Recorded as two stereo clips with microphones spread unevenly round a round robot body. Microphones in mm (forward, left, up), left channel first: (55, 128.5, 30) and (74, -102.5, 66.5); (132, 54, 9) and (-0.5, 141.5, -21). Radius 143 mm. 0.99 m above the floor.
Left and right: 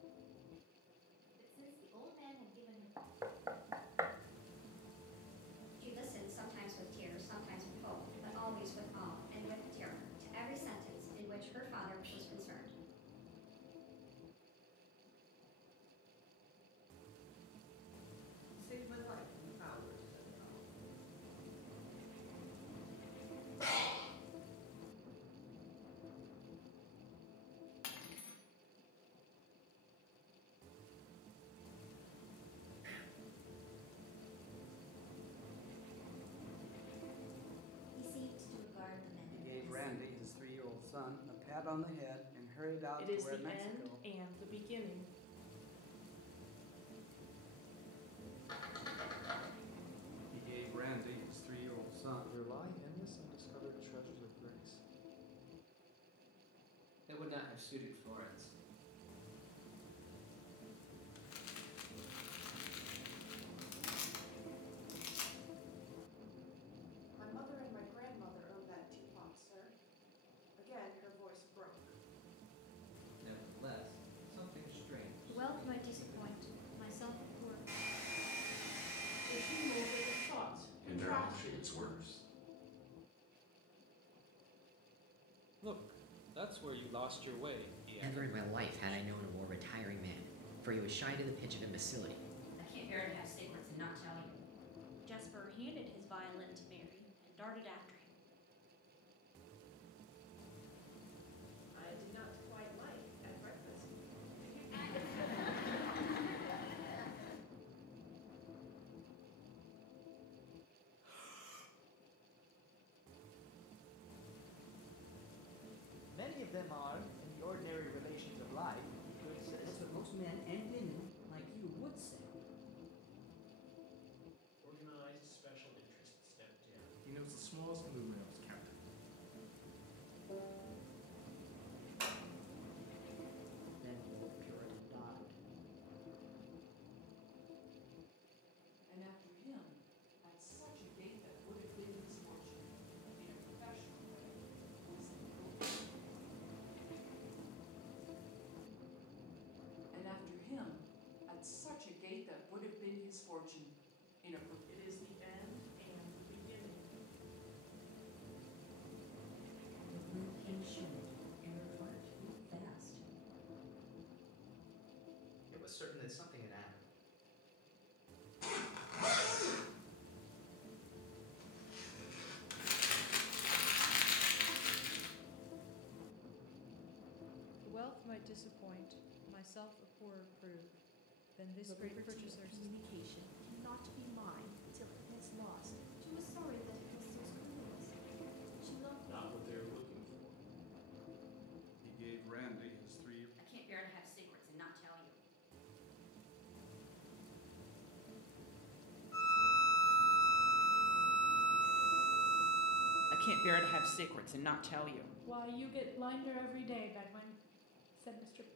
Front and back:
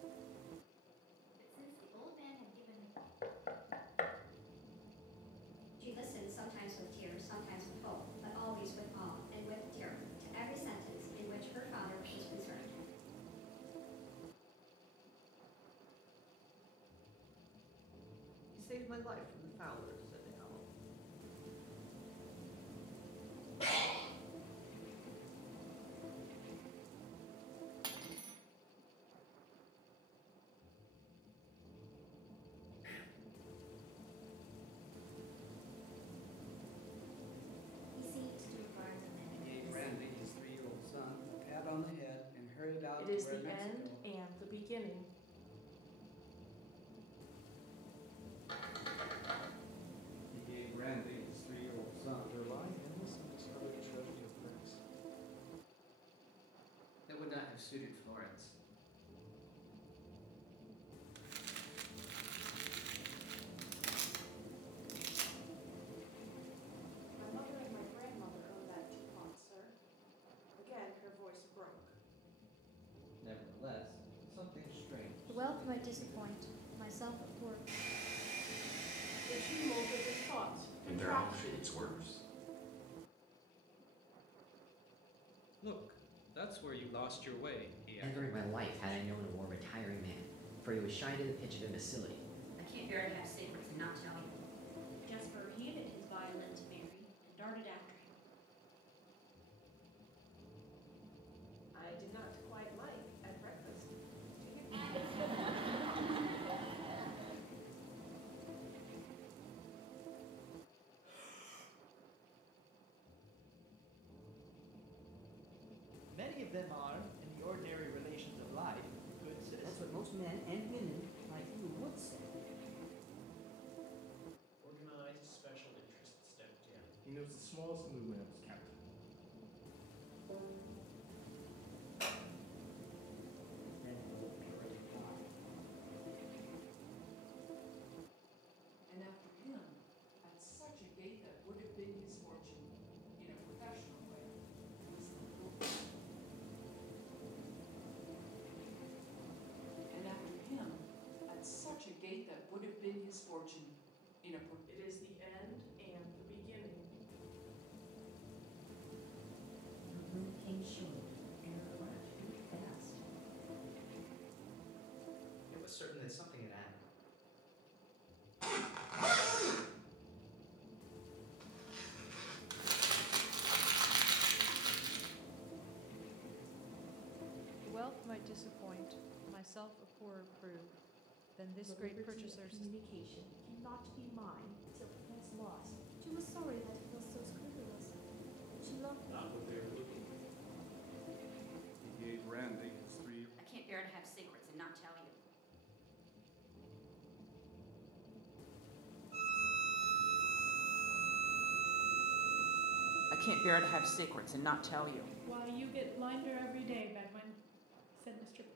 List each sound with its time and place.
1.4 s a woman speaking: 10° right, 3 m
3.0 s knocking: straight ahead, 0.5 m
5.8 s a woman speaking: 30° right, 2.5 m
12.0 s whispering: 105° right, 1.9 m
18.6 s a man speaking: 55° left, 2.5 m
23.6 s breathing: 15° left, 2.5 m
27.8 s cutlery clinking: 80° left, 1.0 m
32.8 s whispering: 45° right, 1.0 m
38.0 s a woman speaking: 150° left, 1.7 m
39.3 s a man speaking: straight ahead, 1.1 m
43.0 s a woman speaking: 40° left, 1.5 m
48.5 s a squeak: 20° left, 1.6 m
50.3 s a man speaking: 100° right, 0.8 m
52.3 s a man speaking: 25° left, 1.1 m
57.1 s a man speaking: 20° right, 1.7 m
61.1 s crumpling: 135° left, 0.5 m
63.6 s crushing: 135° left, 0.9 m
67.2 s a woman speaking: 25° left, 2.5 m
73.2 s a man speaking: 140° right, 1.0 m
75.3 s a woman speaking: 75° left, 1.5 m
77.7 s a hair dryer: 170° right, 1.0 m
79.3 s a woman speaking: 45° left, 2.5 m
80.9 s a man speaking: 45° left, 3 m
85.6 s a man speaking: 15° right, 0.9 m
88.0 s a man speaking: 130° right, 0.6 m
92.6 s a woman speaking: 155° left, 2.5 m
95.1 s a woman speaking: 5° left, 1.8 m
101.7 s a woman speaking: 35° left, 2.5 m
104.7 s laughter: 115° left, 1.0 m
111.0 s breathing: 100° right, 1.5 m
116.1 s a man speaking: 155° left, 0.6 m
119.6 s a man speaking: 85° left, 0.8 m
124.6 s a man speaking: 20° left, 3.5 m
127.0 s a man speaking: 135° right, 0.6 m
130.3 s a piano: 145° left, 1.0 m
132.0 s scissors: 100° right, 1.9 m
133.8 s a man speaking: 45° right, 0.8 m
138.9 s a woman speaking: 30° left, 3 m
145.6 s a snare drum: 40° right, 0.9 m
149.9 s a woman speaking: 20° left, 2 m
154.7 s a woman speaking: 25° left, 3.5 m
159.9 s a woman speaking: 35° right, 2.5 m
165.5 s a man speaking: 20° left, 2.5 m
168.4 s a zipper: 55° left, 1.5 m
172.5 s crumpling: 110° left, 0.9 m
177.7 s a woman speaking: 75° left, 0.7 m
181.7 s a woman speaking: 130° right, 0.6 m
186.0 s a woman speaking: 75° left, 1.5 m
189.0 s a man speaking: 175° left, 1.7 m
191.8 s a man speaking: 75° left, 0.8 m
193.4 s a woman speaking: 60° left, 2 m
199.1 s a violin: 160° left, 0.7 m
203.1 s a woman speaking: 40° left, 0.8 m
205.3 s a woman speaking: 155° left, 1.0 m